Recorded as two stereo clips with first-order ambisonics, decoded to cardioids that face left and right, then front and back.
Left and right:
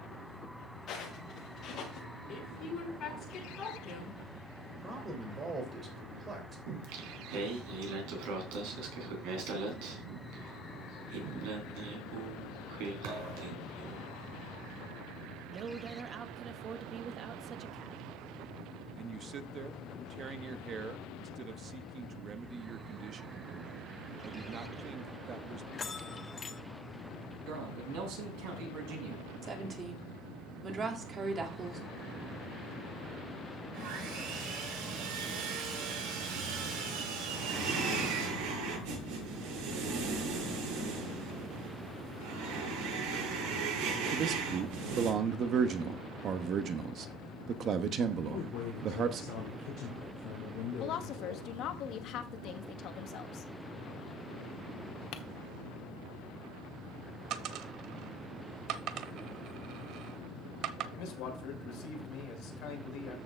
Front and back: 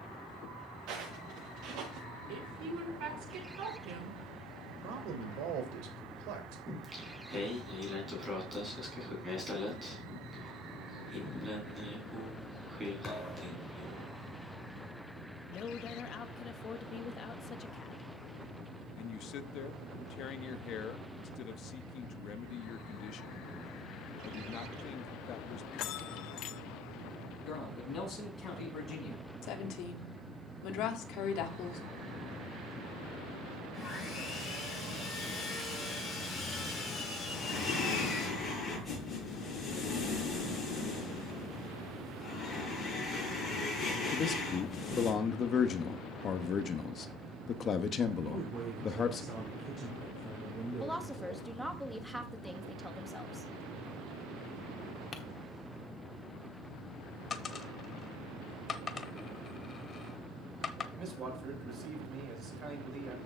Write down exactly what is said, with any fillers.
If you in fact get broken. Problem involved is complex. Hej, jag gillar inte att prata så jag ska sjunga istället. Himlen är oskyldig. No diner out can afford to be without such a cat. And you sit there, tearing your hair, instead of seeking to remedy your condition. I did not think that was possible. You're on with Nelson County, Virginia. seventeen. Madras curried apples. This group belonged to the virginal, or virginals, the clavicembalo, the harps. Philosophers do not believe half the things they tell themselves. Miss Watford received me as kindly and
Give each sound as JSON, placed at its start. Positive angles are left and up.
{"t": 0.9, "sound": "footsteps", "azimuth_deg": 150, "distance_m": 5.0}
{"t": 2.3, "sound": "a woman speaking", "azimuth_deg": 150, "distance_m": 7.0}
{"t": 4.7, "sound": "a man speaking", "azimuth_deg": -160, "distance_m": 3.0}
{"t": 6.7, "sound": "singing", "azimuth_deg": -100, "distance_m": 4.0}
{"t": 13.0, "sound": "a thud", "azimuth_deg": -80, "distance_m": 4.5}
{"t": 15.5, "sound": "a woman speaking", "azimuth_deg": -45, "distance_m": 0.8}
{"t": 19.0, "sound": "a man speaking", "azimuth_deg": -35, "distance_m": 0.7}
{"t": 25.7, "sound": "a bell", "azimuth_deg": 20, "distance_m": 0.7}
{"t": 27.4, "sound": "a man speaking", "azimuth_deg": -65, "distance_m": 6.0}
{"t": 29.4, "sound": "a woman speaking", "azimuth_deg": -25, "distance_m": 1.8}
{"t": 33.7, "sound": "sawing", "azimuth_deg": -75, "distance_m": 7.0}
{"t": 37.3, "sound": "breathing", "azimuth_deg": -80, "distance_m": 6.5}
{"t": 44.1, "sound": "a man speaking", "azimuth_deg": -50, "distance_m": 0.9}
{"t": 48.2, "sound": "a man speaking", "azimuth_deg": 120, "distance_m": 2.5}
{"t": 50.8, "sound": "a woman speaking", "azimuth_deg": 90, "distance_m": 1.1}
{"t": 55.1, "sound": "crumpling", "azimuth_deg": 65, "distance_m": 1.2}
{"t": 57.3, "sound": "a dropped coin", "azimuth_deg": -60, "distance_m": 0.8}
{"t": 61.0, "sound": "a man speaking", "azimuth_deg": 125, "distance_m": 3.5}